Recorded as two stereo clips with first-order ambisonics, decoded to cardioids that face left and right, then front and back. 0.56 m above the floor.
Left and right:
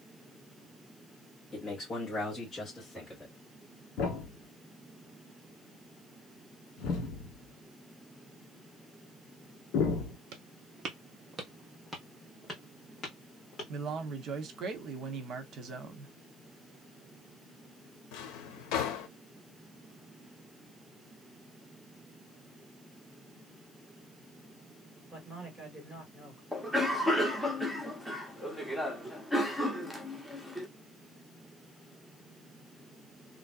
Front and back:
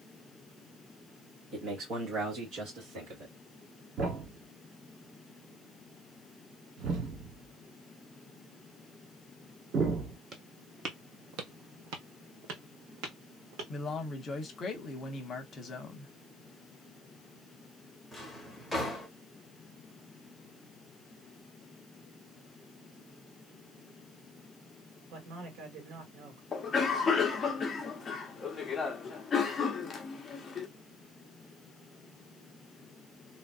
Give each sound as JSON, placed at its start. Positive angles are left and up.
{"t": 1.5, "sound": "a man speaking", "azimuth_deg": 155, "distance_m": 1.4}
{"t": 4.0, "sound": "a thud", "azimuth_deg": 130, "distance_m": 1.3}
{"t": 10.3, "sound": "footsteps", "azimuth_deg": -115, "distance_m": 1.1}
{"t": 13.7, "sound": "a man speaking", "azimuth_deg": -60, "distance_m": 0.9}
{"t": 18.1, "sound": "a drawer", "azimuth_deg": 90, "distance_m": 1.0}
{"t": 25.1, "sound": "a man speaking", "azimuth_deg": 180, "distance_m": 2.0}
{"t": 26.5, "sound": "a cough", "azimuth_deg": 0, "distance_m": 0.9}